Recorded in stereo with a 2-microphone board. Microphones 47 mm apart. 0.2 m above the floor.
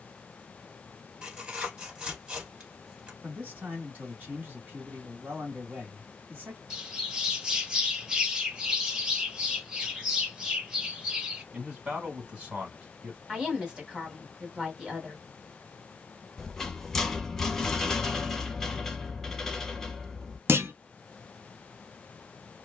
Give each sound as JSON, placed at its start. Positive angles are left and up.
{"t": 1.2, "sound": "tearing paper", "side_deg": -15, "distance_m": 1.3}
{"t": 3.2, "sound": "a man speaking", "side_deg": -35, "distance_m": 1.6}
{"t": 6.7, "sound": "a bird", "side_deg": -20, "distance_m": 0.7}
{"t": 11.5, "sound": "a man speaking", "side_deg": -25, "distance_m": 1.8}
{"t": 13.3, "sound": "a woman speaking", "side_deg": -20, "distance_m": 1.2}
{"t": 16.4, "sound": "a rattle", "side_deg": 5, "distance_m": 0.5}
{"t": 20.5, "sound": "a clunk", "side_deg": -65, "distance_m": 0.6}